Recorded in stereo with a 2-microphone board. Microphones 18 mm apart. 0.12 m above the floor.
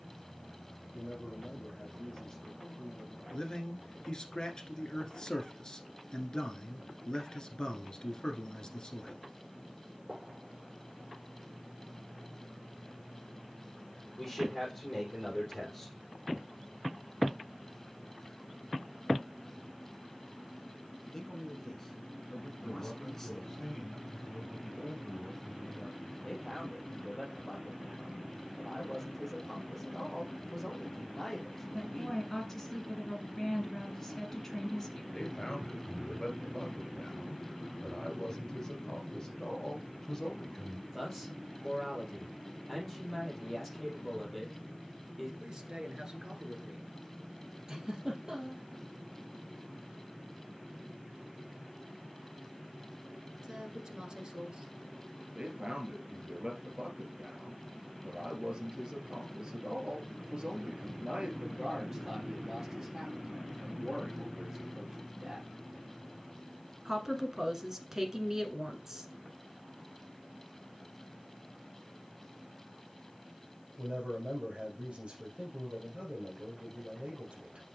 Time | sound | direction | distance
0.9 | a man speaking | 20° left (ahead or behind) | 2 m
3.3 | a man speaking | 40° left (ahead or behind) | 1.5 m
10.1 | a gunshot | 30° right (ahead or behind) | 4.5 m
14.2 | a man speaking | 5° left (ahead or behind) | 4 m
21.1 | a man speaking | 25° left (ahead or behind) | 1.5 m
22.6 | a man speaking | 25° left (ahead or behind) | 3 m
26.2 | a man speaking | 10° left (ahead or behind) | 3.5 m
31.7 | a woman speaking | 10° left (ahead or behind) | 2 m
35.1 | a man speaking | 30° left (ahead or behind) | 2.5 m
40.9 | a man speaking | centre (ahead or behind) | 4 m
45.4 | a man speaking | 40° right (ahead or behind) | 1.7 m
47.7 | a giggle | 35° right (ahead or behind) | 2.5 m
53.4 | a woman speaking | 45° right (ahead or behind) | 1.5 m
55.4 | a man speaking | 50° right (ahead or behind) | 2.5 m
61.4 | a man speaking | 25° right (ahead or behind) | 4.5 m
66.8 | a woman speaking | 25° right (ahead or behind) | 1.4 m
73.8 | a man speaking | 60° right (ahead or behind) | 2.5 m